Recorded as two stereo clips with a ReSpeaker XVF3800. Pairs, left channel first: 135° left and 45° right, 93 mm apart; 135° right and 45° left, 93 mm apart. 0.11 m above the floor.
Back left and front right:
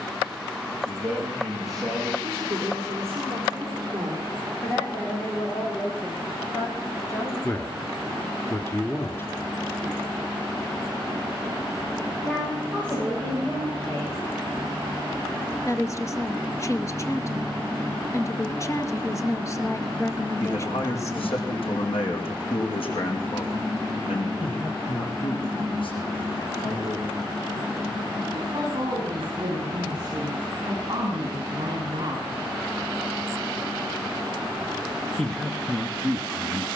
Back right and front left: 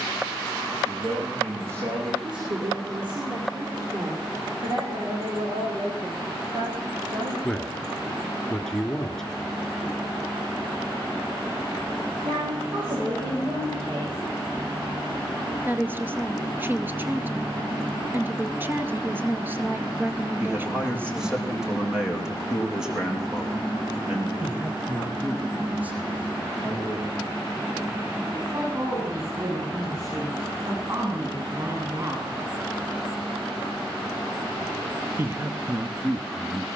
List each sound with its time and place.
0.7 s a man speaking: 45° left, 8 m
2.2 s a woman speaking: 15° left, 5.5 m
4.6 s a woman speaking: 80° left, 7.5 m
7.4 s a man speaking: 145° left, 1.8 m
12.2 s a woman speaking: 60° left, 9.5 m
15.7 s a woman speaking: 100° left, 1.9 m
20.4 s a man speaking: 125° left, 4.5 m
24.4 s a man speaking: 120° left, 5.5 m
28.3 s a woman speaking: straight ahead, 8 m
35.2 s a man speaking: 60° left, 1.1 m